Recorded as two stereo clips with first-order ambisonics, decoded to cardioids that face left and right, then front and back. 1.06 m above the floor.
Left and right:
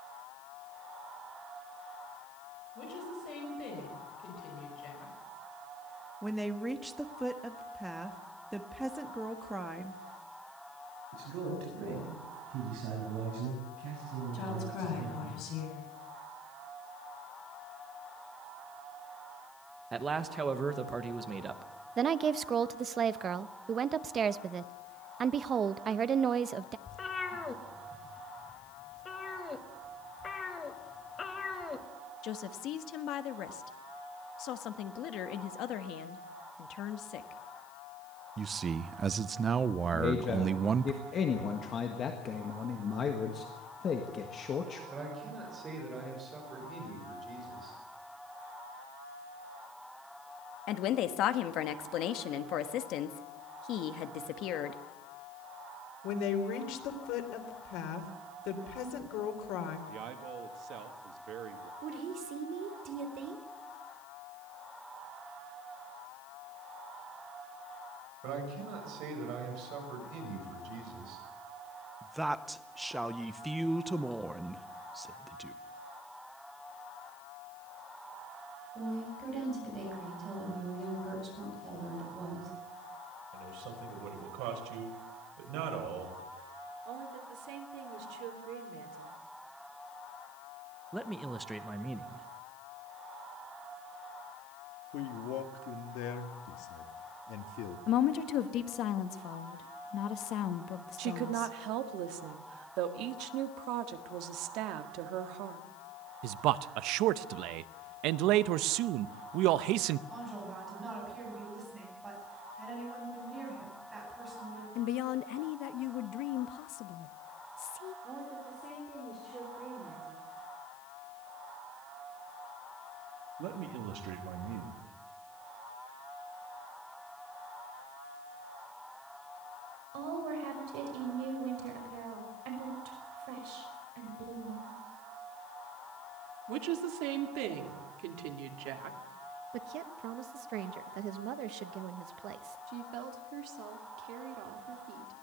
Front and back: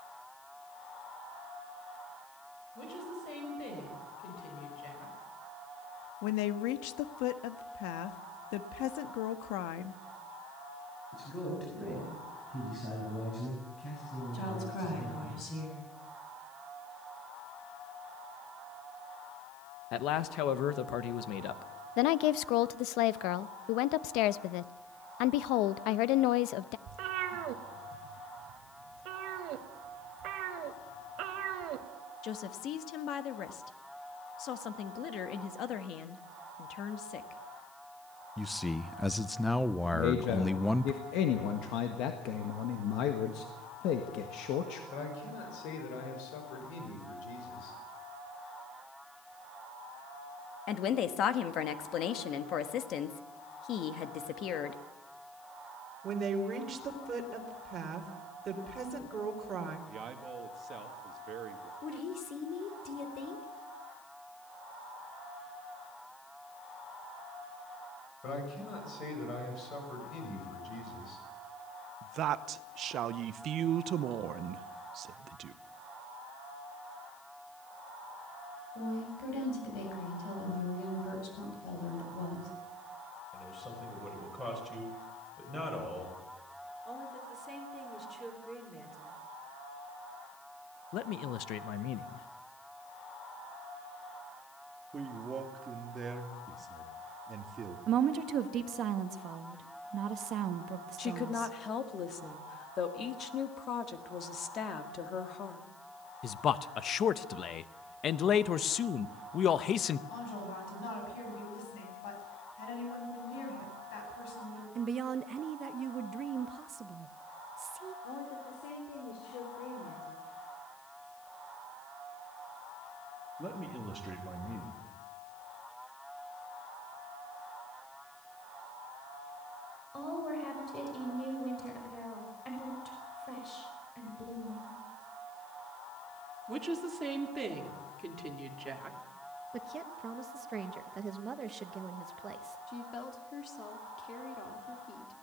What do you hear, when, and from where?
2.8 s a woman speaking: 45° left, 5 m
6.2 s a woman speaking: 5° right, 1.3 m
11.1 s a man speaking: 70° right, 6 m
14.3 s a woman speaking: 50° left, 7.5 m
19.9 s a man speaking: 20° right, 1.2 m
22.0 s a woman speaking: 25° right, 0.7 m
26.9 s a cat meowing: 160° left, 1.4 m
32.2 s a woman speaking: 50° left, 1.4 m
38.4 s a man speaking: 80° right, 0.6 m
39.9 s a man speaking: 30° left, 1.6 m
44.9 s a man speaking: 20° right, 5.5 m
50.7 s a woman speaking: 50° left, 1.4 m
56.0 s a woman speaking: 115° left, 3 m
59.9 s a man speaking: 125° right, 1.9 m
61.8 s a woman speaking: 45° right, 3.5 m
68.2 s a man speaking: 55° right, 6 m
72.0 s a woman speaking: 170° right, 0.8 m
78.8 s a woman speaking: 25° right, 8 m
83.3 s a man speaking: 80° right, 6.5 m
86.8 s a woman speaking: 85° right, 4 m
90.9 s a man speaking: 5° right, 0.8 m
94.9 s a man speaking: 110° left, 2.0 m
97.9 s a woman speaking: 130° left, 1.5 m
101.0 s a woman speaking: 60° right, 1.7 m
106.2 s a man speaking: 60° right, 0.7 m
110.1 s a woman speaking: 10° right, 9.5 m
114.8 s a woman speaking: 120° left, 0.9 m
118.0 s a woman speaking: 20° right, 3.5 m
123.4 s a man speaking: 85° right, 1.8 m
129.9 s a woman speaking: 75° right, 5.5 m
136.5 s a woman speaking: 100° right, 2.5 m
139.5 s a woman speaking: 115° right, 1.3 m
142.7 s a woman speaking: 60° right, 2.5 m